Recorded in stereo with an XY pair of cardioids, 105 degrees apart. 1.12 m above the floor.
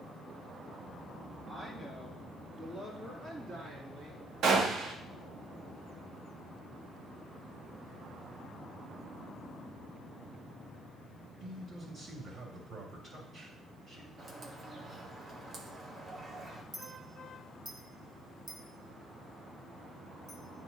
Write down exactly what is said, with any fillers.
I know. You love her undyingly. He doesn't seem to have the proper touch. She...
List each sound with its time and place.
1.5 s a woman speaking: 30° right, 2 m; by 4.2 s 65° right, 2.5 m
4.4 s a gunshot: 65° right, 0.9 m
11.4 s a man speaking: 50° right, 3 m
14.2 s a bird: 40° right, 1.2 m
16.7 s a clink: 20° right, 1.6 m